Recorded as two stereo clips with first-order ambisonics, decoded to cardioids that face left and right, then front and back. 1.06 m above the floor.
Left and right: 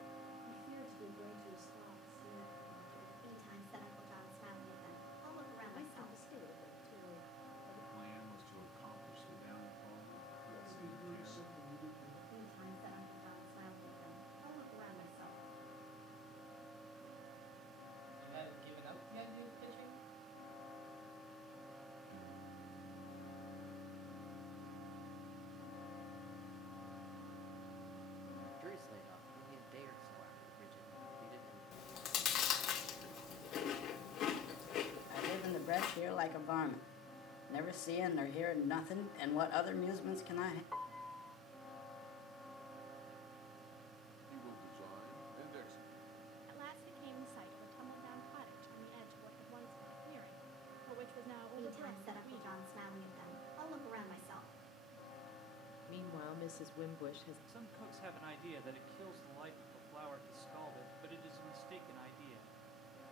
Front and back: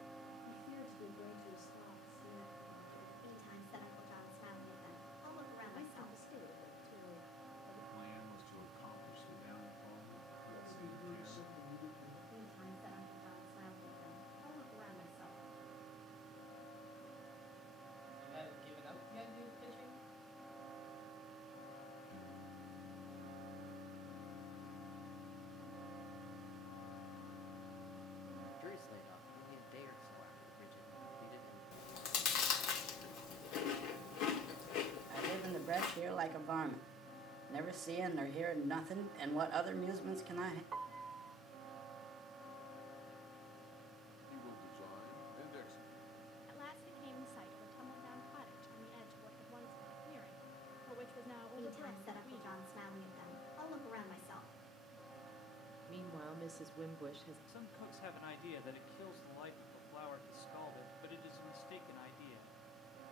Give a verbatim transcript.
He feared to be going to his thoughts. Yeah. Meantime, said Uncle John, smiling at them. I'll look around myself. I stay with it, too. The plan was to accomplish the downfall. Let's see, do something we do. Meantime, said Uncle John, smiling at them. I'll look around myself. You haven't given up the idea of pitching? Drew's laid off only a day or so after Bridget completed him. I live in the brush here like a varmint, never seeing nor hearing nothing, and what other amusements can I have? He will design and execute. At last he came in sight of a tumble-down cottage on the edge of what had once been a clearing, for which was now overgrown. Set up with John smiling at them. I'll look around myself. Meanwhile, Missus Wimbush has... Some cooks have an idea that it kills the life of a flower to scald it, but it is a mistaken idea.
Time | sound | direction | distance
0.5 | a woman speaking | 25° right | 3.5 m
3.2 | a woman speaking | 20° right | 4.5 m
5.7 | a woman speaking | 25° left | 2.5 m
7.9 | a man speaking | 30° right | 7.5 m
10.5 | a man speaking | 5° left | 4 m
12.3 | a woman speaking | 85° right | 3.5 m
18.2 | a man speaking | 85° right | 4.5 m
22.1 | singing | 30° right | 9.5 m
28.6 | a man speaking | 30° right | 1.8 m
31.7 | chewing | 35° left | 1.7 m
35.1 | a man speaking | 120° left | 1.5 m
40.7 | a piano | straight behind | 0.8 m
44.3 | a man speaking | 50° right | 1.5 m
46.5 | a woman speaking | 65° right | 1.6 m
51.6 | a woman speaking | 45° right | 5 m
55.9 | a woman speaking | 95° left | 1.2 m
57.5 | a man speaking | 25° right | 1.8 m